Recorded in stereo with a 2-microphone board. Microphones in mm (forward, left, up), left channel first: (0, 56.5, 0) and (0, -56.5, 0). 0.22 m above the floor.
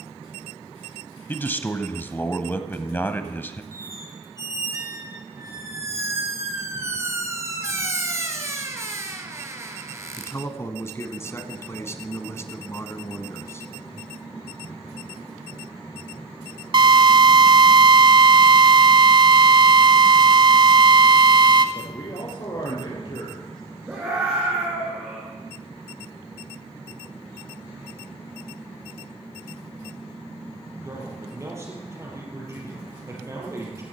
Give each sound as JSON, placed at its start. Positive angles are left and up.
{"t": 1.3, "sound": "a man speaking", "side_deg": 20, "distance_m": 0.9}
{"t": 3.7, "sound": "a squeak", "side_deg": -25, "distance_m": 2.0}
{"t": 10.2, "sound": "a man speaking", "side_deg": 25, "distance_m": 1.5}
{"t": 16.7, "sound": "a drill", "side_deg": -45, "distance_m": 1.1}
{"t": 21.8, "sound": "a man speaking", "side_deg": 40, "distance_m": 5.0}
{"t": 23.9, "sound": "a scream", "side_deg": -15, "distance_m": 3.5}
{"t": 30.8, "sound": "a man speaking", "side_deg": -25, "distance_m": 5.0}